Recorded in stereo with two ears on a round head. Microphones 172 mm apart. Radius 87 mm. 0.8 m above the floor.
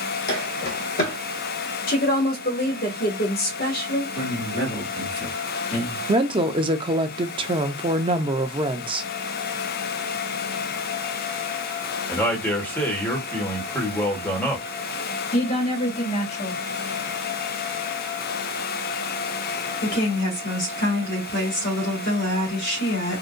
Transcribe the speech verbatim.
She could almost believe that he had been specially... Rental is a collective term for a number of rents. And I dare say you're feeling pretty well done up. He done everything natural. The king has most kindly placed a little villa at his shiat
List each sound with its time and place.
0.3 s footsteps: 50° left (ahead or behind), 2.0 m
1.9 s a woman speaking: 50° left (ahead or behind), 1.2 m
4.2 s a man speaking: 50° left (ahead or behind), 2 m
6.1 s a woman speaking: 25° right (ahead or behind), 0.5 m
12.1 s a man speaking: 10° left (ahead or behind), 1.4 m
15.3 s a woman speaking: 35° left (ahead or behind), 1.7 m
19.8 s a woman speaking: 65° left (ahead or behind), 2.5 m